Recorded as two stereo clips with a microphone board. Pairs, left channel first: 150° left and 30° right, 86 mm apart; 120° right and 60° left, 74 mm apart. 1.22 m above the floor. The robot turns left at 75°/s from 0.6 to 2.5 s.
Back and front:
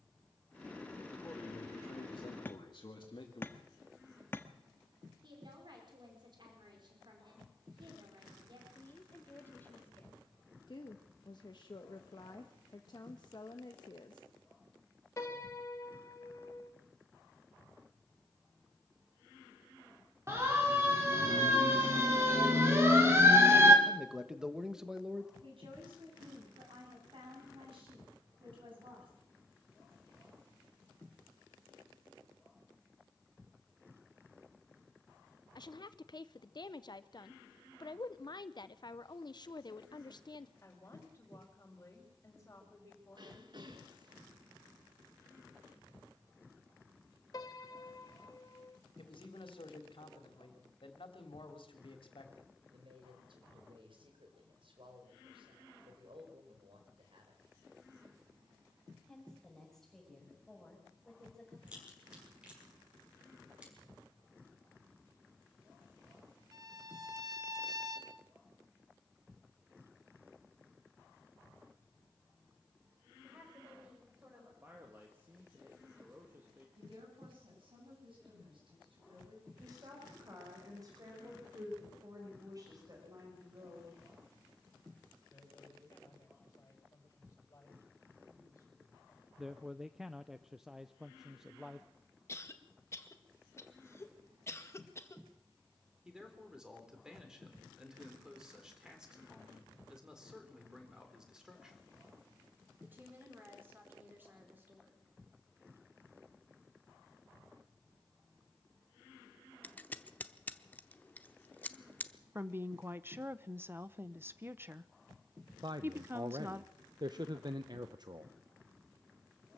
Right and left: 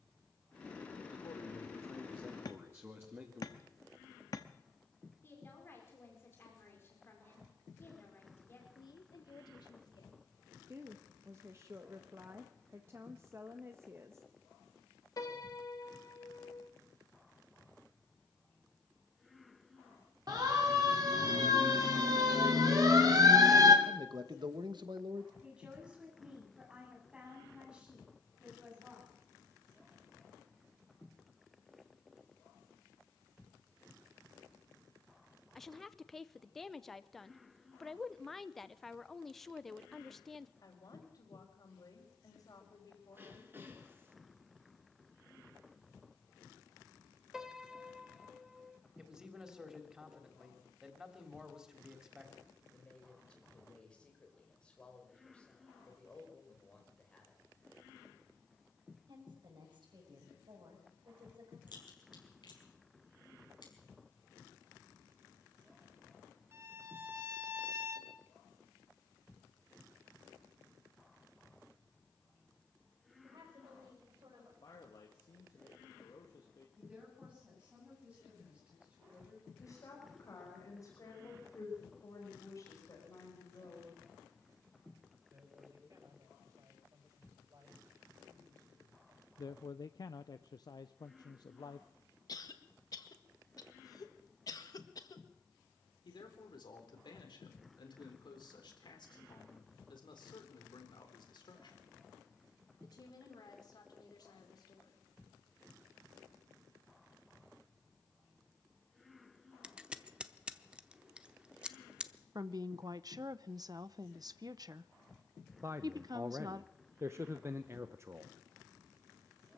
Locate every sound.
1.1 s a man speaking: 140° right, 2 m; by 3.5 s 115° left, 2 m
2.5 s hammering: 145° right, 1.2 m
5.2 s a woman speaking: 60° right, 4.5 m
8.8 s a woman speaking: 145° right, 2.5 m
10.7 s a woman speaking: 115° left, 1.0 m
15.2 s a piano: 155° right, 2 m
20.3 s a siren: 30° left, 5 m
23.9 s a man speaking: 50° left, 1.4 m
25.4 s a woman speaking: 20° right, 9 m
35.5 s a woman speaking: 155° left, 0.7 m
40.6 s a woman speaking: 150° right, 4 m
43.1 s throat clearing: straight ahead, 1.9 m
47.3 s a piano: 140° left, 1.2 m
49.0 s a man speaking: 140° left, 3 m
52.7 s a man speaking: 45° right, 4.5 m
59.1 s a woman speaking: 65° left, 5.5 m
61.7 s a crack: 110° right, 5.5 m
66.5 s a violin: 10° left, 2 m
73.2 s a woman speaking: 35° left, 5.5 m
74.6 s a man speaking: 95° right, 2 m
76.8 s a woman speaking: 15° right, 9 m
79.6 s a woman speaking: 75° right, 6 m
85.3 s a man speaking: 90° left, 6.5 m
89.4 s a man speaking: 115° right, 0.6 m
92.3 s a cough: 155° right, 1.9 m
96.0 s a man speaking: 115° right, 4 m
102.8 s a woman speaking: 100° right, 4.5 m
109.6 s scissors: 110° left, 0.8 m
112.3 s a woman speaking: 35° left, 0.6 m
115.6 s a man speaking: 5° left, 0.6 m